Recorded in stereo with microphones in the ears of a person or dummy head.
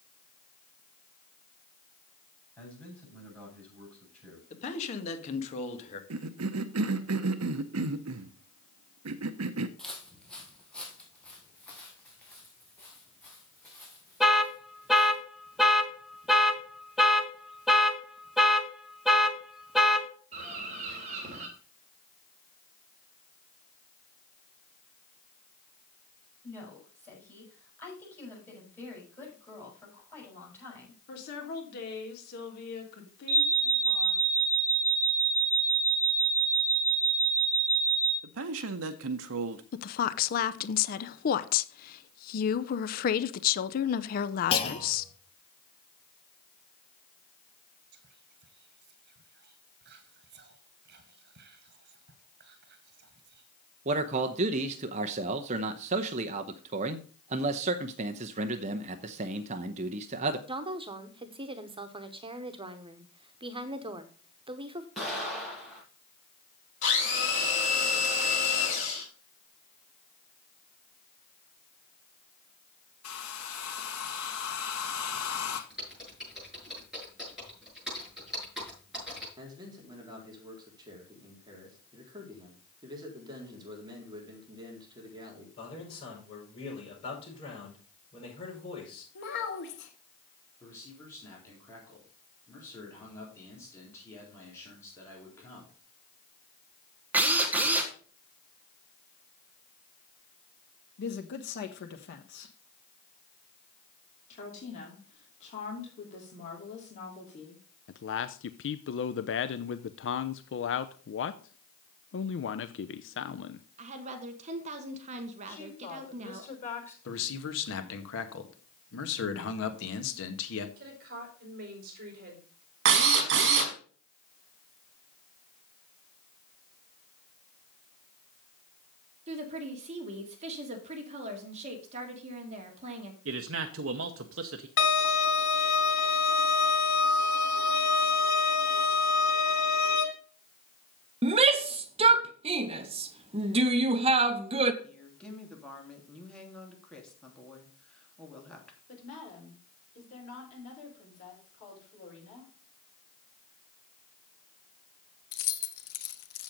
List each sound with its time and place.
2.6 s a man speaking: 5° left (ahead or behind), 7 m
4.5 s a man speaking: 35° left (ahead or behind), 1.7 m
6.1 s a cough: 80° right, 0.7 m
9.8 s footsteps: centre (ahead or behind), 1.8 m; by 15.2 s 10° left (ahead or behind), 5.5 m
14.2 s an alarm: centre (ahead or behind), 1.2 m
20.3 s a bird: 40° right (ahead or behind), 3 m
26.4 s a woman speaking: 10° left (ahead or behind), 6.5 m
31.1 s a woman speaking: 55° left (ahead or behind), 3 m
33.3 s an alarm: 60° right (ahead or behind), 4.5 m
38.2 s a man speaking: 80° right, 0.7 m
39.7 s a woman speaking: 45° left (ahead or behind), 0.6 m
44.5 s a clunk: 30° left (ahead or behind), 2 m
47.9 s whispering: 55° right (ahead or behind), 1.1 m
53.9 s a man speaking: 40° right (ahead or behind), 0.7 m
60.5 s a woman speaking: 25° right (ahead or behind), 0.8 m
65.0 s an explosion: 5° right (ahead or behind), 6.5 m
66.8 s a blender: 40° left (ahead or behind), 5.5 m
73.0 s a hair dryer: 80° left, 1.9 m
75.7 s typing on a keyboard: 5° right (ahead or behind), 6.5 m
79.4 s a man speaking: 20° right (ahead or behind), 3.5 m
85.6 s a man speaking: 30° left (ahead or behind), 6 m
89.2 s a child speaking: 65° left (ahead or behind), 1.9 m
90.6 s a man speaking: 15° left (ahead or behind), 3.5 m
97.1 s a drill: 10° right (ahead or behind), 1.3 m
101.0 s a man speaking: 65° left (ahead or behind), 1.0 m
104.3 s a woman speaking: 40° left (ahead or behind), 2.5 m
107.9 s a man speaking: 60° left (ahead or behind), 0.5 m
113.8 s a woman speaking: 40° right (ahead or behind), 1.0 m
115.5 s a woman speaking: 45° left (ahead or behind), 2 m
117.0 s a man speaking: 70° left (ahead or behind), 1.7 m
120.8 s a woman speaking: 55° right (ahead or behind), 4 m
122.8 s a drill: 65° right (ahead or behind), 1.7 m
129.3 s a woman speaking: 40° right (ahead or behind), 2.5 m
133.2 s a man speaking: 65° right (ahead or behind), 0.7 m
134.8 s a violin: 70° left (ahead or behind), 2.5 m
141.2 s a shout: 30° right (ahead or behind), 0.6 m
144.8 s a woman speaking: 5° left (ahead or behind), 2.5 m
148.9 s a woman speaking: 40° left (ahead or behind), 5.5 m
155.3 s keys jangling: 55° left (ahead or behind), 1.0 m